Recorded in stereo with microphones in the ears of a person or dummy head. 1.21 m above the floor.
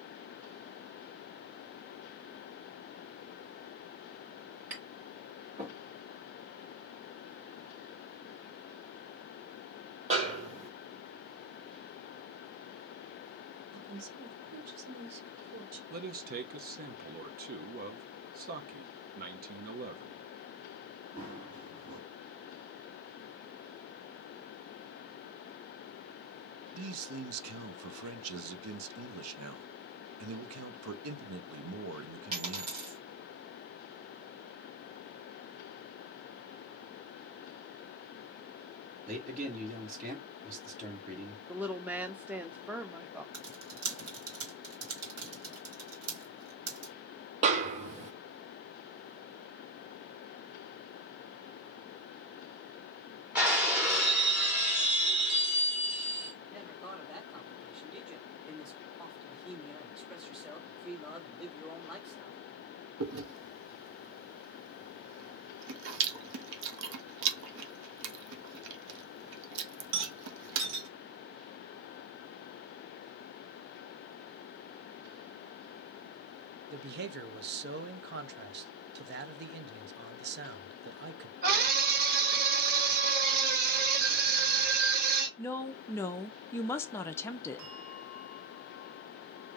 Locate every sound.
4.7 s tapping: 45° right (ahead or behind), 2.0 m
10.1 s a snare drum: 30° right (ahead or behind), 0.6 m
13.7 s a woman speaking: 75° right (ahead or behind), 1.5 m
15.9 s a man speaking: 45° right (ahead or behind), 0.6 m
21.1 s running footsteps: 25° right (ahead or behind), 1.6 m
26.7 s a man speaking: 85° right, 0.8 m
32.3 s a dropped coin: 35° right (ahead or behind), 1.3 m
39.1 s a man speaking: 50° right (ahead or behind), 2 m
41.5 s a woman speaking: 10° right (ahead or behind), 0.6 m
43.3 s typing on a keyboard: 75° right (ahead or behind), 1.7 m
47.4 s a snare drum: 40° right (ahead or behind), 0.5 m
53.4 s breaking glass: 5° right (ahead or behind), 1.0 m
56.5 s a man speaking: 10° right (ahead or behind), 1.5 m
63.0 s chewing: 65° right (ahead or behind), 0.8 m
69.9 s a rattle: 65° right (ahead or behind), 1.5 m
76.7 s a man speaking: 50° right (ahead or behind), 0.5 m
81.4 s a scream: 55° right (ahead or behind), 1.9 m
85.4 s a woman speaking: 15° left (ahead or behind), 0.5 m
87.6 s a bell: 80° right, 1.4 m